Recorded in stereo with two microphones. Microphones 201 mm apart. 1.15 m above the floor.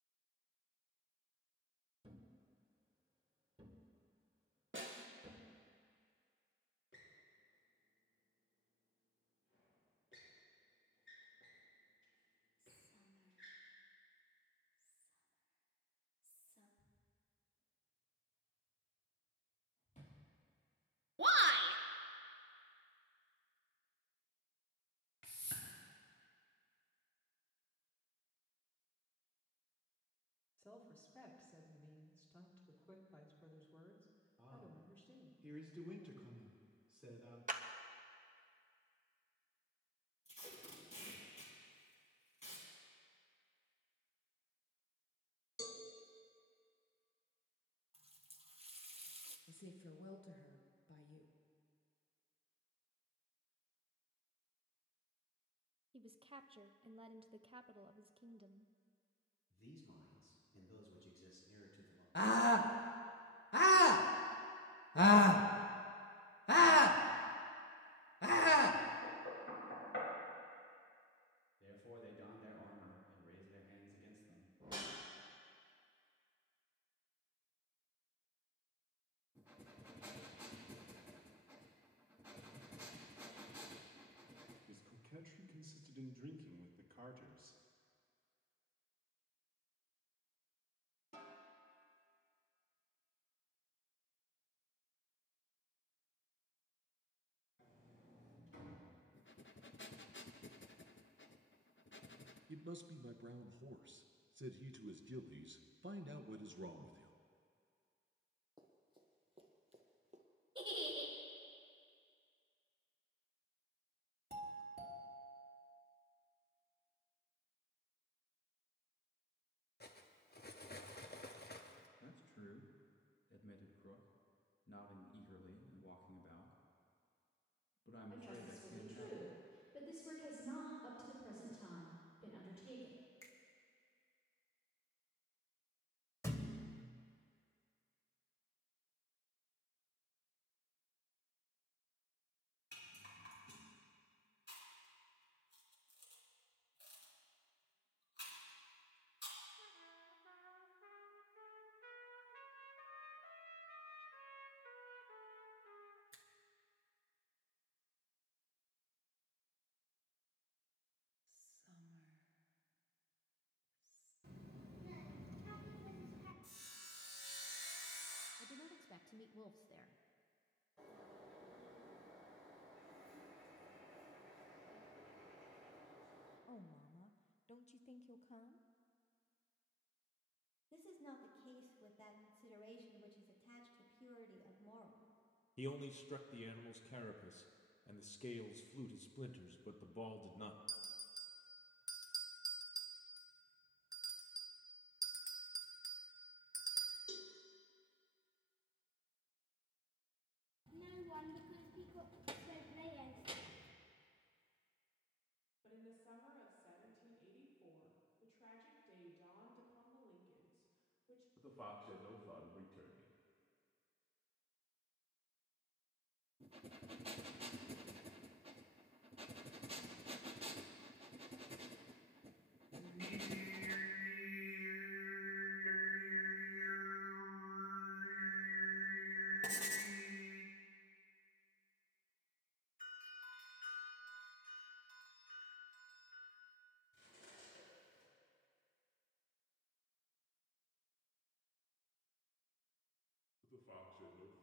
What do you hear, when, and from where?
2.0 s a thud: 30° right (ahead or behind), 2 m
4.7 s a snare drum: 70° right (ahead or behind), 1.6 m
6.9 s a squeak: 70° left (ahead or behind), 4.5 m
12.6 s whispering: 45° left (ahead or behind), 2.5 m
16.8 s a thud: 40° left (ahead or behind), 6 m
21.2 s a shout: 65° right (ahead or behind), 0.9 m
25.2 s a whoosh: 65° left (ahead or behind), 2.5 m
30.6 s a woman speaking: 10° left (ahead or behind), 2.5 m
34.4 s a man speaking: 5° right (ahead or behind), 3 m
37.5 s a clap: 40° right (ahead or behind), 0.8 m
40.2 s tape being pulled: 35° left (ahead or behind), 3 m
45.6 s a cowbell: 20° left (ahead or behind), 1.9 m
47.9 s a running tap: 30° right (ahead or behind), 0.8 m
49.5 s a woman speaking: 70° left (ahead or behind), 1.2 m
55.9 s a woman speaking: 30° right (ahead or behind), 0.6 m
59.5 s a man speaking: 80° left, 3.5 m
62.1 s a scream: 60° left (ahead or behind), 1.0 m
69.0 s knocking: 80° left, 3.5 m
71.6 s a man speaking: 85° left, 4 m
74.6 s a whoosh: 20° right (ahead or behind), 5 m
79.3 s breathing: 10° right (ahead or behind), 2 m
84.7 s a man speaking: 45° right (ahead or behind), 1.9 m
91.1 s a snare drum: 45° left (ahead or behind), 3.5 m
97.6 s a sliding door: 80° left, 4 m
99.1 s breathing: 70° left (ahead or behind), 0.7 m
102.5 s a man speaking: 70° right (ahead or behind), 0.9 m
108.6 s running footsteps: 20° right (ahead or behind), 2 m; by 110.2 s 35° right (ahead or behind), 1.5 m
110.5 s a giggle: 25° right (ahead or behind), 2.5 m
114.3 s a doorbell: 50° right (ahead or behind), 2 m
119.8 s cutlery clinking: 55° left (ahead or behind), 0.8 m
122.0 s a man speaking: 60° left (ahead or behind), 1.5 m
128.1 s a woman speaking: 30° left (ahead or behind), 4.5 m
133.2 s a finger snap: 15° left (ahead or behind), 1.7 m
136.2 s a thud: 15° left (ahead or behind), 1.2 m
142.7 s a rattle: 60° left (ahead or behind), 4 m
144.5 s chewing: 60° left (ahead or behind), 3 m
149.6 s a trumpet: 55° right (ahead or behind), 1.4 m
156.1 s a finger snap: 85° right, 0.9 m
161.3 s whispering: 65° right (ahead or behind), 1.3 m
164.2 s a child speaking: 55° right (ahead or behind), 1.9 m
166.4 s sawing: 40° left (ahead or behind), 6 m
168.4 s a woman speaking: 20° left (ahead or behind), 0.6 m
170.8 s a bird: centre (ahead or behind), 6 m
176.5 s a woman speaking: 35° left (ahead or behind), 0.5 m
180.7 s a woman speaking: 25° left (ahead or behind), 1.8 m
185.6 s a man speaking: 35° left (ahead or behind), 0.7 m
190.7 s a bell: 20° right (ahead or behind), 0.6 m
197.1 s a cowbell: 30° right (ahead or behind), 1.3 m
200.7 s a child speaking: 25° right (ahead or behind), 1.0 m
205.6 s a woman speaking: 35° left (ahead or behind), 4 m
211.4 s a man speaking: 5° left (ahead or behind), 1.5 m
216.4 s breathing: 30° right (ahead or behind), 0.8 m
222.8 s singing: 40° left (ahead or behind), 4 m
229.4 s writing: 35° right (ahead or behind), 0.9 m
232.8 s a doorbell: 40° left (ahead or behind), 2.5 m
236.9 s cutlery clinking: 85° left, 4.5 m
243.4 s a man speaking: 75° left (ahead or behind), 2.5 m